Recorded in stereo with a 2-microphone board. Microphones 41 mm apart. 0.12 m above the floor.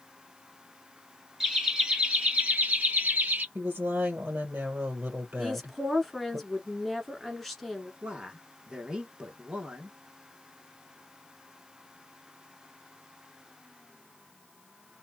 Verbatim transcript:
He was lying on a narrow little bed. These poor friends would never understand why. There ain't but one.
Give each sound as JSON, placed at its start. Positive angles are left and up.
{"t": 1.4, "sound": "laughter", "side_deg": -15, "distance_m": 1.4}
{"t": 3.5, "sound": "a woman speaking", "side_deg": -50, "distance_m": 1.8}
{"t": 5.4, "sound": "a woman speaking", "side_deg": 0, "distance_m": 1.2}
{"t": 8.0, "sound": "a man speaking", "side_deg": -30, "distance_m": 1.5}